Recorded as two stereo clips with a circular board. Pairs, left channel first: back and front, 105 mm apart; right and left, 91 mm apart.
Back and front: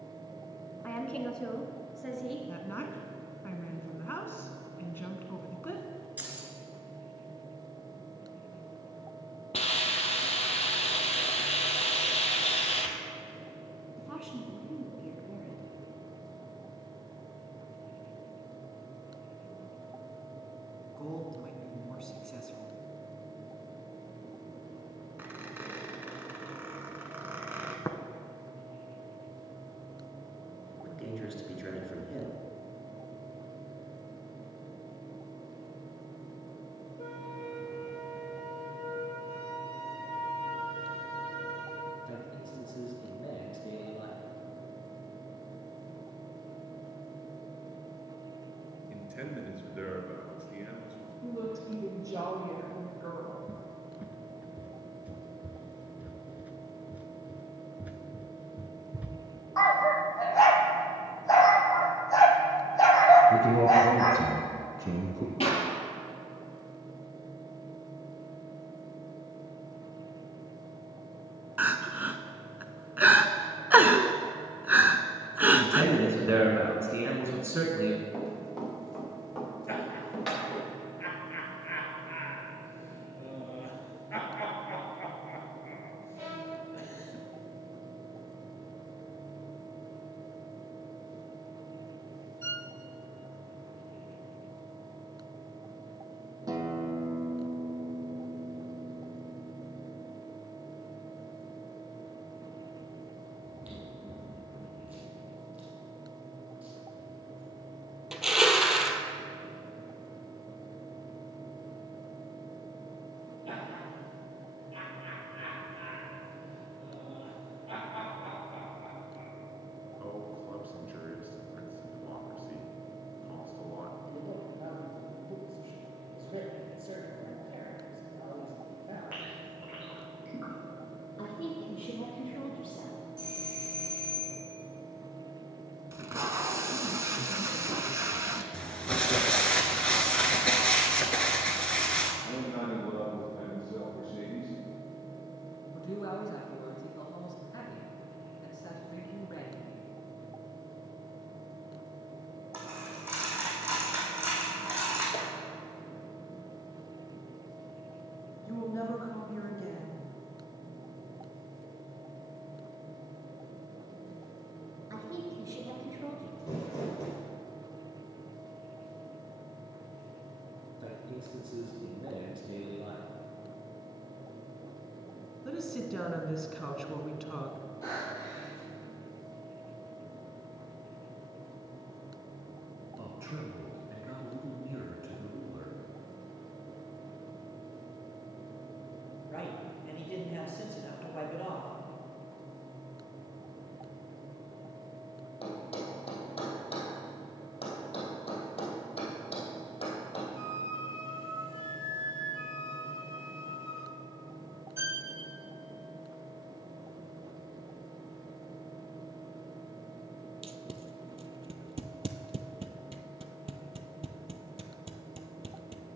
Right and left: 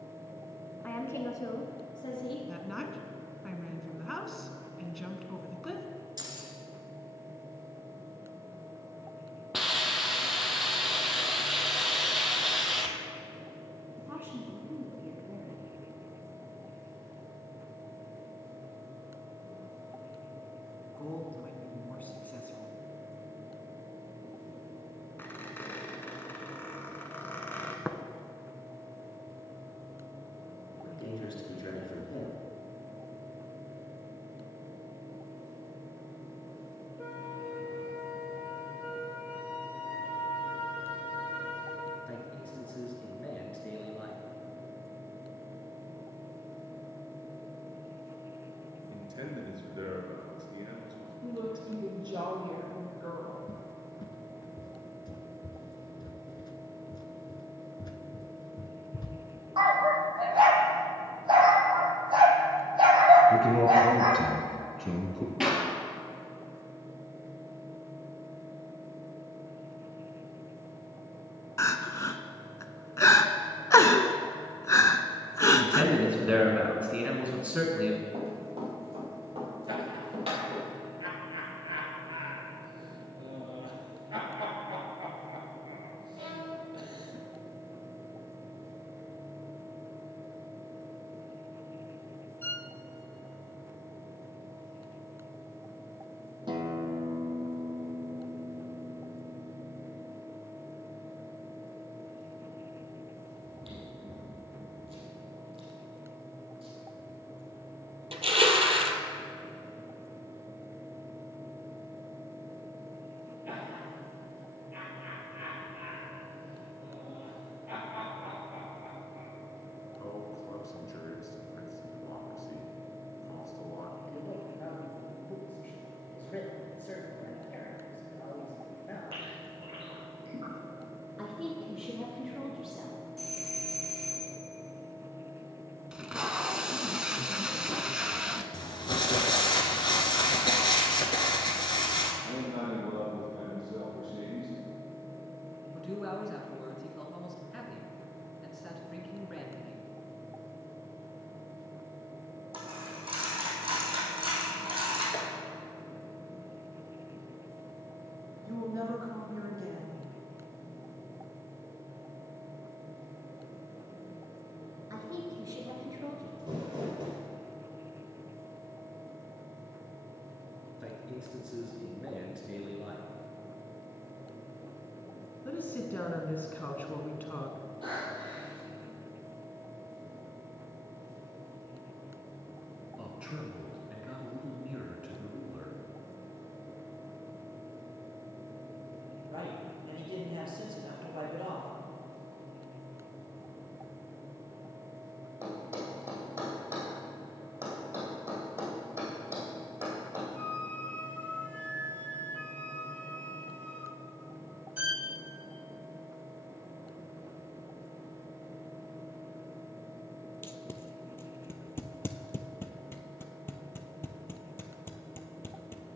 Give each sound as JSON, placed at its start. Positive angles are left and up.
{"t": 0.8, "sound": "a woman speaking", "azimuth_deg": -135, "distance_m": 1.2}
{"t": 2.5, "sound": "a woman speaking", "azimuth_deg": -175, "distance_m": 1.1}
{"t": 6.2, "sound": "keys jangling", "azimuth_deg": 70, "distance_m": 1.6}
{"t": 9.5, "sound": "a hiss", "azimuth_deg": 175, "distance_m": 0.9}
{"t": 14.0, "sound": "a woman speaking", "azimuth_deg": 80, "distance_m": 1.2}
{"t": 21.0, "sound": "a man speaking", "azimuth_deg": -105, "distance_m": 1.3}
{"t": 25.2, "sound": "a squeak", "azimuth_deg": -50, "distance_m": 1.0}
{"t": 27.9, "sound": "tapping", "azimuth_deg": 165, "distance_m": 0.6}
{"t": 30.7, "sound": "a man speaking", "azimuth_deg": -95, "distance_m": 2.5}
{"t": 37.0, "sound": "a flute", "azimuth_deg": 165, "distance_m": 2.5}
{"t": 42.1, "sound": "a man speaking", "azimuth_deg": -160, "distance_m": 1.6}
{"t": 48.9, "sound": "a man speaking", "azimuth_deg": 75, "distance_m": 1.9}
{"t": 51.2, "sound": "a woman speaking", "azimuth_deg": 55, "distance_m": 3.0}
{"t": 53.5, "sound": "a cupboard door", "azimuth_deg": -70, "distance_m": 0.8}
{"t": 59.6, "sound": "a dog barking", "azimuth_deg": 120, "distance_m": 1.5}
{"t": 63.3, "sound": "a man speaking", "azimuth_deg": 5, "distance_m": 1.5}
{"t": 65.4, "sound": "a clap", "azimuth_deg": 175, "distance_m": 2.5}
{"t": 71.6, "sound": "crying", "azimuth_deg": -60, "distance_m": 0.6}
{"t": 75.5, "sound": "a man speaking", "azimuth_deg": 30, "distance_m": 1.6}
{"t": 78.1, "sound": "running footsteps", "azimuth_deg": 95, "distance_m": 3.5}
{"t": 79.7, "sound": "laughter", "azimuth_deg": 115, "distance_m": 1.9}
{"t": 86.2, "sound": "a violin", "azimuth_deg": 65, "distance_m": 4.5}
{"t": 92.4, "sound": "a violin", "azimuth_deg": -135, "distance_m": 0.5}
{"t": 96.5, "sound": "a guitar", "azimuth_deg": 55, "distance_m": 1.1}
{"t": 103.4, "sound": "chewing", "azimuth_deg": 75, "distance_m": 4.0}
{"t": 108.1, "sound": "crushing", "azimuth_deg": 85, "distance_m": 1.0}
{"t": 113.5, "sound": "laughter", "azimuth_deg": 25, "distance_m": 3.5}
{"t": 120.0, "sound": "a man speaking", "azimuth_deg": -65, "distance_m": 1.5}
{"t": 124.0, "sound": "a man speaking", "azimuth_deg": -20, "distance_m": 3.5}
{"t": 129.1, "sound": "a gasp", "azimuth_deg": 75, "distance_m": 5.0}
{"t": 131.2, "sound": "a woman speaking", "azimuth_deg": 170, "distance_m": 1.7}
{"t": 133.2, "sound": "a doorbell", "azimuth_deg": 180, "distance_m": 1.9}
{"t": 135.9, "sound": "tape being pulled", "azimuth_deg": 20, "distance_m": 0.7}
{"t": 138.5, "sound": "crumpling", "azimuth_deg": -105, "distance_m": 1.2}
{"t": 142.2, "sound": "a man speaking", "azimuth_deg": 105, "distance_m": 4.5}
{"t": 145.7, "sound": "a man speaking", "azimuth_deg": 180, "distance_m": 1.4}
{"t": 152.5, "sound": "a dropped coin", "azimuth_deg": 70, "distance_m": 2.5}
{"t": 155.1, "sound": "tapping", "azimuth_deg": -140, "distance_m": 2.5}
{"t": 158.4, "sound": "a woman speaking", "azimuth_deg": 125, "distance_m": 2.0}
{"t": 164.9, "sound": "a woman speaking", "azimuth_deg": 50, "distance_m": 2.0}
{"t": 166.4, "sound": "crumpling", "azimuth_deg": 120, "distance_m": 4.0}
{"t": 170.8, "sound": "a man speaking", "azimuth_deg": 10, "distance_m": 1.6}
{"t": 175.4, "sound": "a woman speaking", "azimuth_deg": -100, "distance_m": 1.2}
{"t": 177.8, "sound": "breathing", "azimuth_deg": 115, "distance_m": 4.5}
{"t": 183.0, "sound": "a man speaking", "azimuth_deg": 25, "distance_m": 1.4}
{"t": 189.3, "sound": "a man speaking", "azimuth_deg": 110, "distance_m": 3.0}
{"t": 195.4, "sound": "a thud", "azimuth_deg": 150, "distance_m": 3.0}
{"t": 200.3, "sound": "a flute", "azimuth_deg": -160, "distance_m": 1.1}
{"t": 204.8, "sound": "a violin", "azimuth_deg": 30, "distance_m": 0.9}
{"t": 210.4, "sound": "tape being pulled", "azimuth_deg": -25, "distance_m": 0.7}